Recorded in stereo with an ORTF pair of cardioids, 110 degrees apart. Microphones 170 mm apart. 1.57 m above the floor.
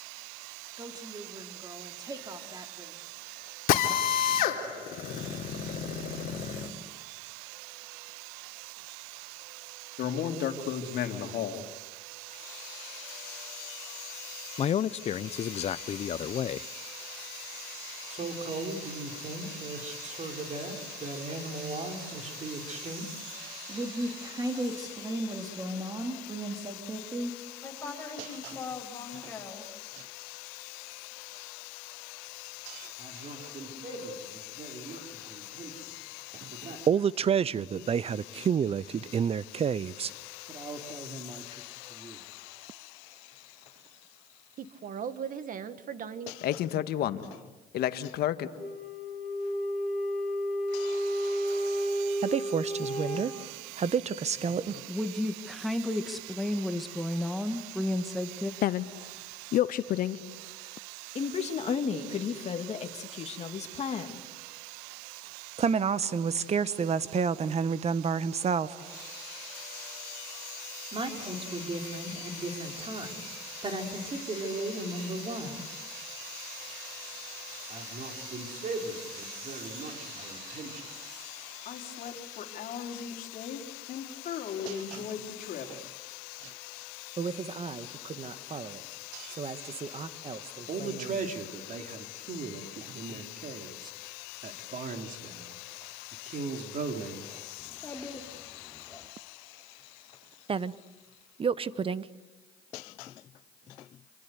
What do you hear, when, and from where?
0.8 s a woman speaking: 20° right, 3 m
3.7 s a drill: 60° left, 3 m
10.0 s a man speaking: 70° left, 3 m
14.6 s a man speaking: 40° left, 0.6 m
18.1 s a man speaking: 45° right, 5 m
23.7 s a woman speaking: 20° right, 3 m
27.6 s a woman speaking: 15° left, 9.5 m
33.0 s a man speaking: 45° right, 5 m
36.9 s a man speaking: 35° right, 0.6 m
40.5 s a man speaking: 30° right, 3.5 m
44.6 s a woman speaking: 50° right, 1.8 m
46.4 s a man speaking: 70° left, 1.6 m
48.6 s a flute: 5° left, 5 m
52.2 s a woman speaking: 40° right, 1.1 m
54.9 s a woman speaking: straight ahead, 1.9 m
58.6 s a woman speaking: 60° left, 0.8 m
61.1 s a woman speaking: 40° left, 2.5 m
65.6 s a woman speaking: 40° right, 1.1 m
70.9 s a woman speaking: 30° right, 4.5 m
77.7 s a man speaking: 50° right, 5 m
81.7 s a woman speaking: 55° left, 4.5 m
87.2 s a man speaking: 35° right, 1.6 m
90.7 s a man speaking: 50° right, 3 m
97.6 s a child speaking: 15° left, 3 m
100.5 s a woman speaking: 30° right, 0.9 m